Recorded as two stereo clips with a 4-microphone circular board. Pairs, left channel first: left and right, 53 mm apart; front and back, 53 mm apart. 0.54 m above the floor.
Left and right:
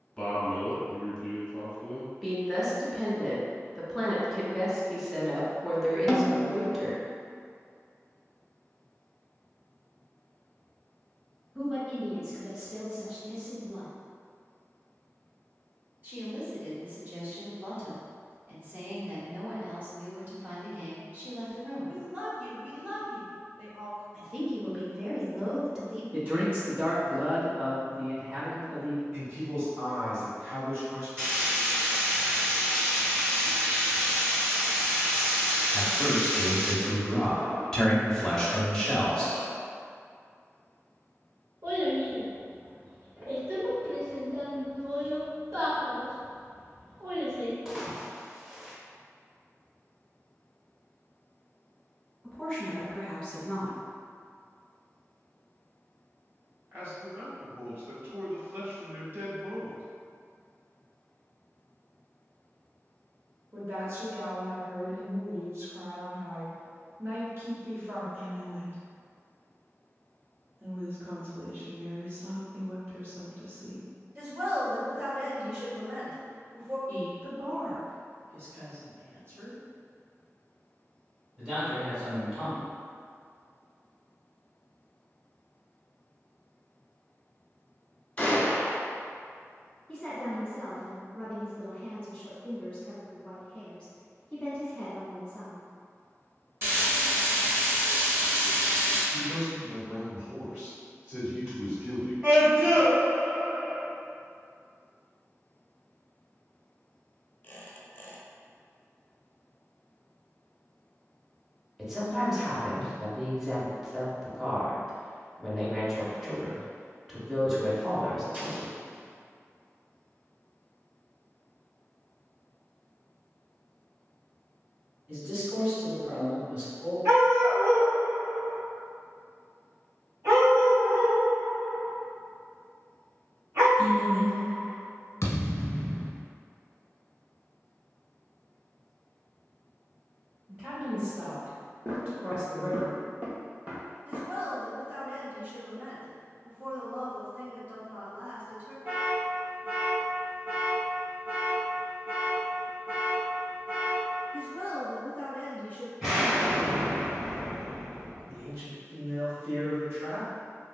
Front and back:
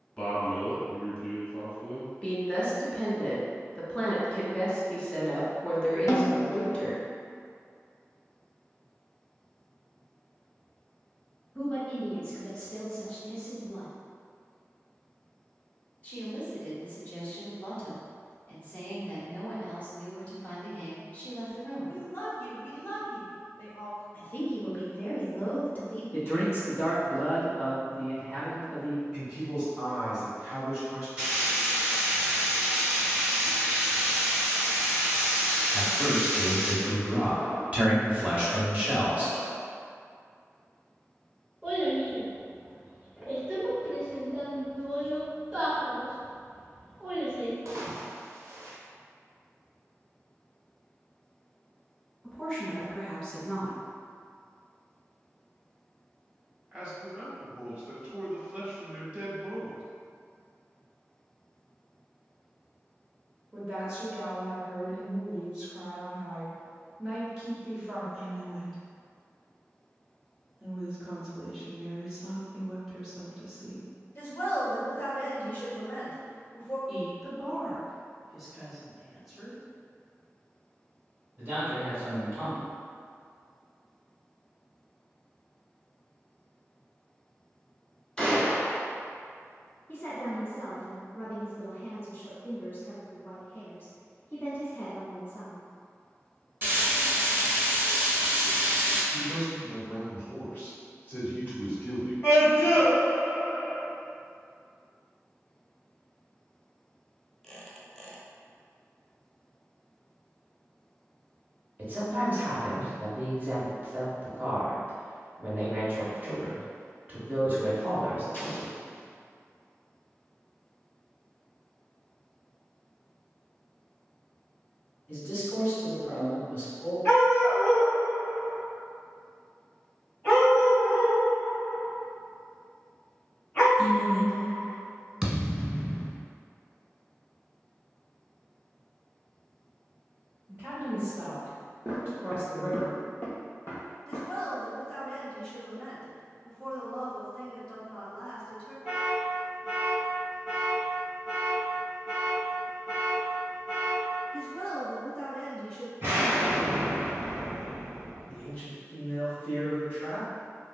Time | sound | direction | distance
0.2 | a man speaking | 40° left | 0.9 m
2.2 | a woman speaking | straight ahead | 0.7 m
6.1 | a snare drum | straight ahead | 0.7 m
11.6 | a woman speaking | 20° right | 0.7 m
16.0 | a woman speaking | 55° right | 1.1 m
21.9 | a woman speaking | 35° right | 1.1 m
24.1 | a woman speaking | 15° right | 0.7 m
26.1 | a man speaking | 45° right | 1.3 m
29.1 | a man speaking | 110° right | 1.7 m
31.2 | frying | 115° right | 1.3 m
35.7 | a man speaking | 160° left | 0.8 m
41.6 | a child speaking | 90° right | 1.0 m
47.6 | a splash | 170° right | 0.6 m
52.2 | a woman speaking | 40° left | 1.2 m
56.7 | a man speaking | 125° right | 1.2 m
63.5 | a woman speaking | 105° right | 1.3 m
68.1 | a woman speaking | 105° right | 1.4 m
74.2 | a woman speaking | 55° right | 1.8 m
76.9 | a woman speaking | 95° right | 1.2 m
81.4 | a man speaking | 140° right | 1.8 m
88.2 | a gunshot | 55° left | 0.9 m
89.9 | a woman speaking | 20° left | 0.9 m
96.6 | frying | 130° right | 0.8 m
99.1 | a man speaking | 65° right | 1.8 m
102.2 | a scream | 20° right | 1.3 m
107.4 | a squeak | 75° left | 0.6 m
111.8 | a woman speaking | 170° right | 0.8 m
118.3 | an explosion | 45° right | 1.3 m
125.1 | a man speaking | 40° right | 1.9 m
127.0 | a dog barking | 65° right | 1.8 m
133.8 | a woman speaking | 50° left | 0.7 m
135.2 | a thud | 105° left | 0.7 m
140.5 | a woman speaking | 135° right | 1.6 m
141.8 | footsteps | 130° right | 0.9 m
144.1 | a woman speaking | 70° right | 0.9 m
148.8 | an alarm | 110° right | 0.9 m
154.3 | a woman speaking | 60° left | 0.9 m
156.0 | an explosion | 165° right | 1.3 m
158.3 | a man speaking | 60° right | 1.5 m